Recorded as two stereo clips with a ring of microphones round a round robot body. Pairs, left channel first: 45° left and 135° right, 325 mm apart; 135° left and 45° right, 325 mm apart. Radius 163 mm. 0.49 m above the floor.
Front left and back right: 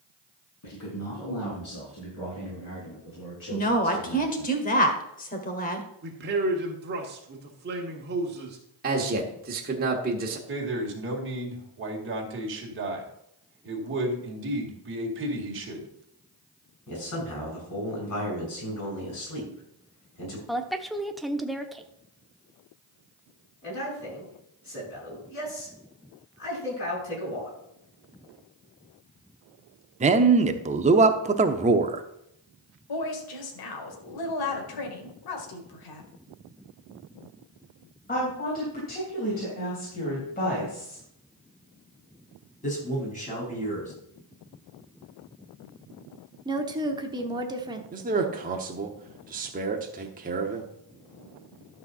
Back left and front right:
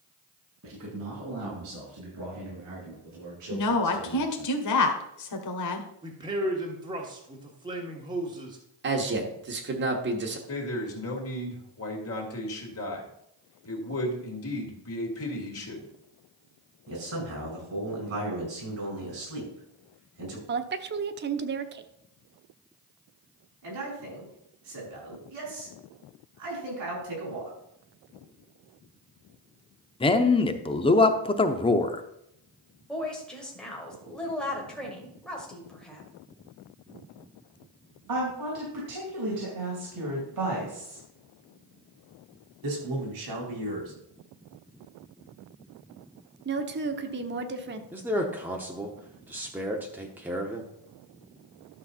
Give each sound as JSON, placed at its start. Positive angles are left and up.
{"t": 0.6, "sound": "a man speaking", "azimuth_deg": 5, "distance_m": 3.5}
{"t": 3.5, "sound": "a woman speaking", "azimuth_deg": 110, "distance_m": 1.7}
{"t": 6.0, "sound": "a man speaking", "azimuth_deg": -110, "distance_m": 1.4}
{"t": 8.8, "sound": "a man speaking", "azimuth_deg": -85, "distance_m": 1.3}
{"t": 10.5, "sound": "a man speaking", "azimuth_deg": 175, "distance_m": 2.5}
{"t": 16.9, "sound": "a man speaking", "azimuth_deg": 5, "distance_m": 5.5}
{"t": 20.5, "sound": "a woman speaking", "azimuth_deg": -45, "distance_m": 0.7}
{"t": 23.6, "sound": "a man speaking", "azimuth_deg": -10, "distance_m": 7.0}
{"t": 30.0, "sound": "a man speaking", "azimuth_deg": -175, "distance_m": 0.7}
{"t": 32.9, "sound": "a woman speaking", "azimuth_deg": 45, "distance_m": 1.7}
{"t": 38.1, "sound": "a woman speaking", "azimuth_deg": -20, "distance_m": 3.0}
{"t": 42.6, "sound": "a man speaking", "azimuth_deg": -20, "distance_m": 4.5}
{"t": 46.5, "sound": "a woman speaking", "azimuth_deg": -65, "distance_m": 1.0}
{"t": 47.9, "sound": "a man speaking", "azimuth_deg": -120, "distance_m": 0.9}